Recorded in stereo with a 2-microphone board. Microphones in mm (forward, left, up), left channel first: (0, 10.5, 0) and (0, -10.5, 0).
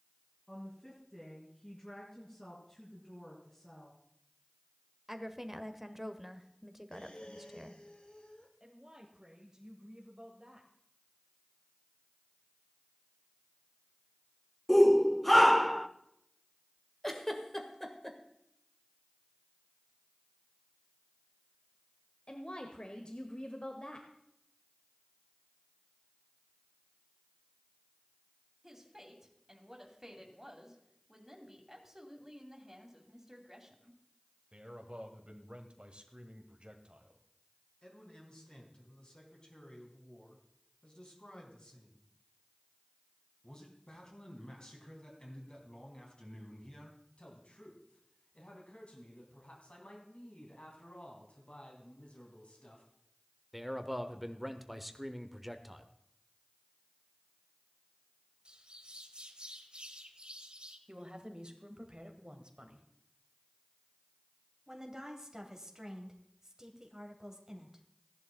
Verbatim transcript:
On the fifth day, he dragged himself to the door of the cell. Agrafena Alexandrovna, Mitya got up from his chair. And why, pray, do you grieve about that? Ooh, ha! And why, pray, do you grieve about that? His fate, and what a fate it was, would then be absolutely in the hands of Mister Gresham. The air above had been rent by a screaming projectile. Edwin M. Stanton, the Secretary of War, has described the scene. Was it battle and massacre that ended that long afternoon here? Tell the truth. It had occurred to me that perhaps I might need, after all, to buy the miserable stuff. The air above had been rent by a screaming projectile. You will have the music room prepared at once, Bunny. When the dye stuff is strained, steep the articles in it.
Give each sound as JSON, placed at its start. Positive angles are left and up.
{"t": 0.5, "sound": "a woman speaking", "side_deg": 25, "distance_m": 4.5}
{"t": 5.1, "sound": "a woman speaking", "side_deg": -10, "distance_m": 1.1}
{"t": 6.9, "sound": "breathing", "side_deg": 60, "distance_m": 1.7}
{"t": 8.6, "sound": "a woman speaking", "side_deg": -25, "distance_m": 1.7}
{"t": 14.7, "sound": "a shout", "side_deg": 10, "distance_m": 0.8}
{"t": 17.0, "sound": "a giggle", "side_deg": 15, "distance_m": 1.7}
{"t": 22.3, "sound": "a woman speaking", "side_deg": 45, "distance_m": 1.2}
{"t": 28.6, "sound": "a woman speaking", "side_deg": -15, "distance_m": 2.5}
{"t": 34.5, "sound": "a man speaking", "side_deg": -55, "distance_m": 1.7}
{"t": 37.8, "sound": "a man speaking", "side_deg": 45, "distance_m": 4.0}
{"t": 43.4, "sound": "a man speaking", "side_deg": 40, "distance_m": 4.0}
{"t": 47.2, "sound": "a man speaking", "side_deg": 70, "distance_m": 3.0}
{"t": 53.5, "sound": "a man speaking", "side_deg": -5, "distance_m": 1.0}
{"t": 58.5, "sound": "a bird", "side_deg": -50, "distance_m": 1.3}
{"t": 60.9, "sound": "a woman speaking", "side_deg": -40, "distance_m": 1.9}
{"t": 64.7, "sound": "a woman speaking", "side_deg": -20, "distance_m": 2.5}